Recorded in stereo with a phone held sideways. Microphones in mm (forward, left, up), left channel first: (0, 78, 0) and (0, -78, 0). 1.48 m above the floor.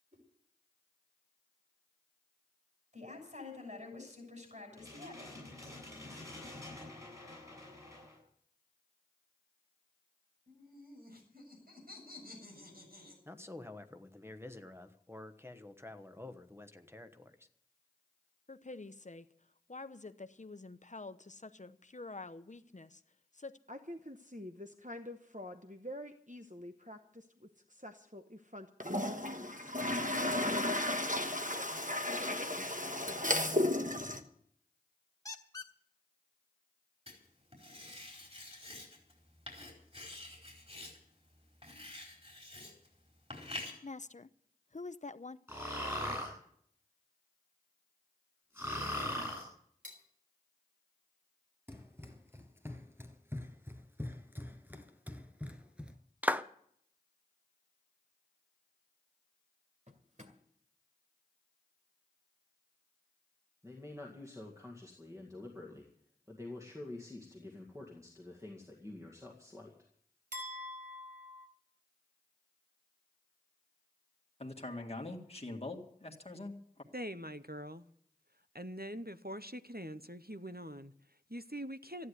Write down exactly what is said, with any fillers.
The outside of the letter was superscribed as no. Not so, however, with the mere visitor of, or casual traveler over, the Western Territories. For pity's sake, why was it that he was impelled to such a puerile weakness, such... I can conceive this kind of fraud to be very easily practiced with successful effrontery. Master, who is that one? They may not do so consciously and deliberately, but they will surely cease to give importance to the things that you yourself slight. And the Tarmangani, she and Bull? asked Tarzan. Say, my girl. And then, before she could answer, he went on. You see, we can't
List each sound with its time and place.
0.1 s a whoosh: 60° right (ahead or behind), 6 m
2.9 s a woman speaking: 55° right (ahead or behind), 7 m
4.8 s dishes clattering: 20° right (ahead or behind), 7.5 m
10.5 s laughter: 75° right (ahead or behind), 7 m
13.2 s a man speaking: 15° right (ahead or behind), 1.1 m
18.5 s a woman speaking: 50° left (ahead or behind), 0.8 m
23.7 s a woman speaking: 55° right (ahead or behind), 0.8 m
28.8 s a toilet flushing: 55° right (ahead or behind), 1.2 m
35.2 s a squeak: 25° left (ahead or behind), 1.3 m
37.1 s writing: 40° right (ahead or behind), 4.5 m
43.8 s a woman speaking: 50° left (ahead or behind), 0.6 m
45.5 s snoring: 15° right (ahead or behind), 9 m
49.8 s cutlery clinking: 55° right (ahead or behind), 3.5 m
51.7 s running footsteps: 15° right (ahead or behind), 2.5 m; by 56.0 s 5° right (ahead or behind), 1.6 m
56.2 s a clap: 10° right (ahead or behind), 0.6 m
59.9 s a drawer: 50° right (ahead or behind), 2 m
63.6 s a man speaking: 20° right (ahead or behind), 2 m
70.3 s a clink: 65° right (ahead or behind), 4 m
74.4 s a man speaking: 40° left (ahead or behind), 1.9 m
76.9 s a woman speaking: 80° right, 0.7 m